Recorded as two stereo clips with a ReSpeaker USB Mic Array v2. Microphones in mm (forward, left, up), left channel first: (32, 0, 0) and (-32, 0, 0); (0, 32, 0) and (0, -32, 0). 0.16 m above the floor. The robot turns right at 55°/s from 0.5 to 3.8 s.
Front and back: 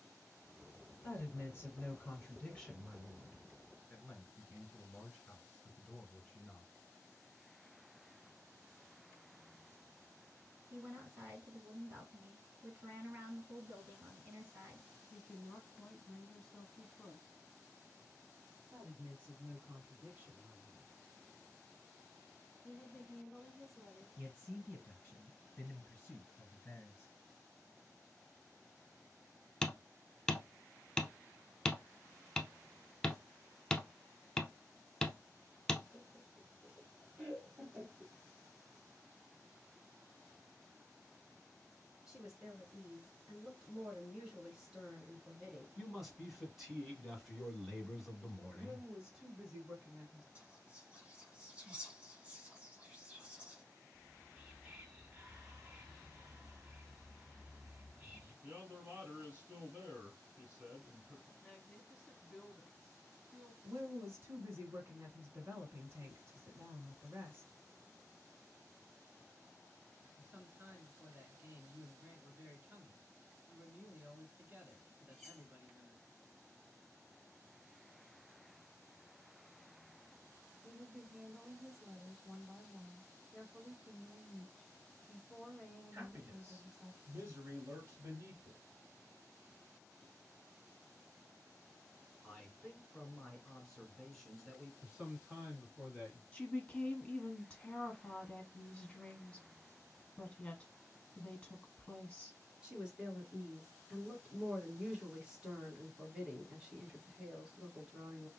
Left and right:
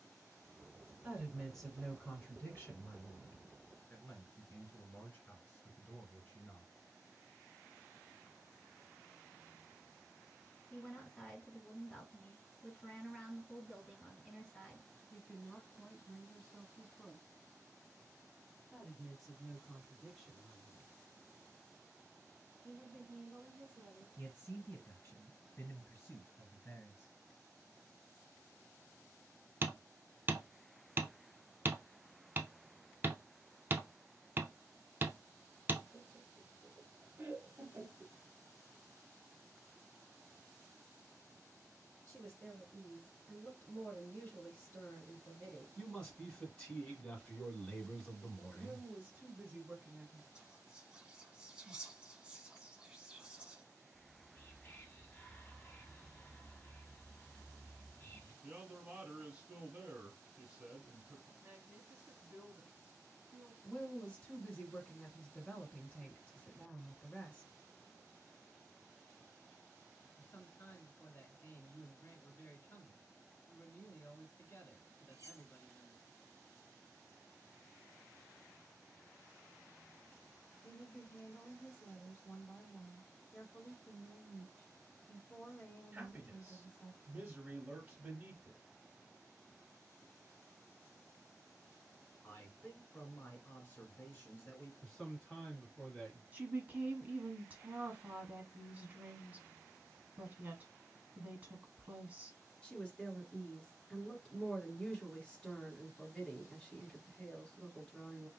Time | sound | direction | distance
1.0 | a woman speaking | 20° right | 1.8 m
3.9 | a man speaking | 55° left | 1.9 m
10.7 | a woman speaking | 155° left | 1.8 m
15.1 | a woman speaking | 60° left | 1.0 m
18.7 | a woman speaking | 175° left | 1.4 m
22.6 | a woman speaking | 80° right | 1.0 m
24.2 | a man speaking | 55° left | 2 m
29.6 | hammering | 70° right | 0.5 m
35.9 | laughter | 115° right | 1.1 m
42.1 | a woman speaking | 100° left | 2 m
45.8 | a man speaking | 95° left | 1.6 m
48.5 | a woman speaking | 125° right | 1.5 m
50.4 | whispering | 145° right | 1.0 m
53.9 | whispering | 95° left | 1.5 m
58.4 | a man speaking | 150° right | 1.9 m
61.4 | a woman speaking | 45° right | 1.3 m
63.6 | a woman speaking | 150° left | 1.4 m
70.2 | a man speaking | 125° left | 1.7 m
75.1 | cutlery clinking | 90° right | 1.0 m
80.6 | a woman speaking | 95° left | 1.2 m
85.9 | a man speaking | 160° right | 1.5 m
92.2 | a man speaking | 80° left | 1.7 m
94.8 | a man speaking | 140° left | 1.8 m
96.3 | a woman speaking | 55° right | 1.1 m
102.6 | a woman speaking | 125° left | 1.3 m